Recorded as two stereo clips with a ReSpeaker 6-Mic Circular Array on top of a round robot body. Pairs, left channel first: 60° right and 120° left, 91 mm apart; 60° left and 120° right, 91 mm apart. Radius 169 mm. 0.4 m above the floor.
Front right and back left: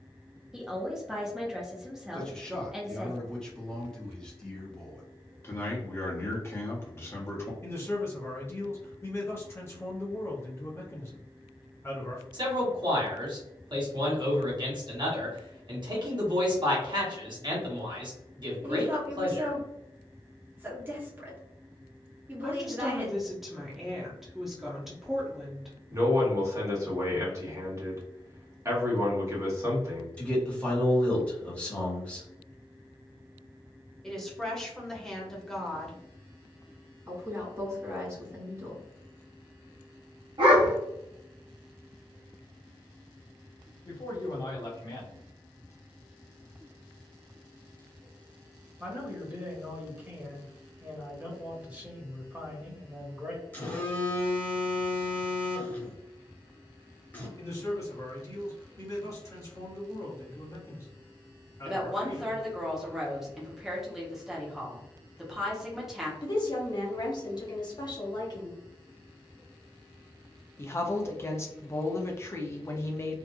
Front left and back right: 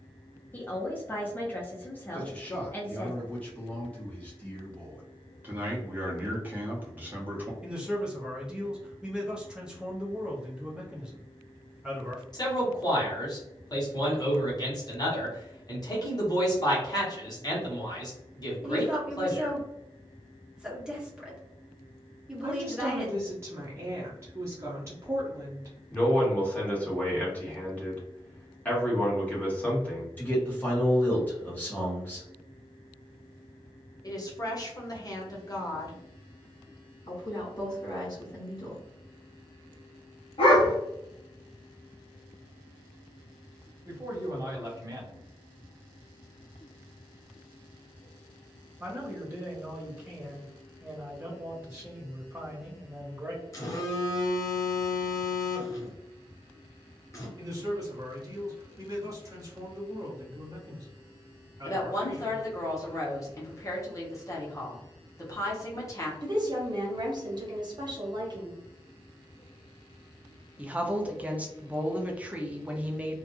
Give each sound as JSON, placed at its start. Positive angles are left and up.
{"t": 0.5, "sound": "a woman speaking", "azimuth_deg": 45, "distance_m": 1.1}
{"t": 2.1, "sound": "a man speaking", "azimuth_deg": 10, "distance_m": 1.3}
{"t": 5.4, "sound": "a man speaking", "azimuth_deg": -75, "distance_m": 1.2}
{"t": 7.6, "sound": "a man speaking", "azimuth_deg": -50, "distance_m": 1.0}
{"t": 12.3, "sound": "a man speaking", "azimuth_deg": 100, "distance_m": 1.5}
{"t": 18.6, "sound": "a woman speaking", "azimuth_deg": 170, "distance_m": 1.1}
{"t": 22.4, "sound": "a woman speaking", "azimuth_deg": -155, "distance_m": 0.9}
{"t": 25.9, "sound": "a man speaking", "azimuth_deg": 120, "distance_m": 1.6}
{"t": 30.2, "sound": "a man speaking", "azimuth_deg": 5, "distance_m": 1.6}
{"t": 34.0, "sound": "a woman speaking", "azimuth_deg": 25, "distance_m": 1.1}
{"t": 37.1, "sound": "a woman speaking", "azimuth_deg": 75, "distance_m": 1.9}
{"t": 40.4, "sound": "a dog barking", "azimuth_deg": 85, "distance_m": 0.9}
{"t": 43.9, "sound": "a man speaking", "azimuth_deg": -80, "distance_m": 1.4}
{"t": 48.8, "sound": "a man speaking", "azimuth_deg": 175, "distance_m": 1.4}
{"t": 53.5, "sound": "a phone buzzing", "azimuth_deg": 10, "distance_m": 1.2}
{"t": 57.4, "sound": "a man speaking", "azimuth_deg": -90, "distance_m": 1.9}
{"t": 61.6, "sound": "a woman speaking", "azimuth_deg": 40, "distance_m": 1.1}
{"t": 66.2, "sound": "a woman speaking", "azimuth_deg": -90, "distance_m": 1.4}
{"t": 70.6, "sound": "a woman speaking", "azimuth_deg": -65, "distance_m": 0.8}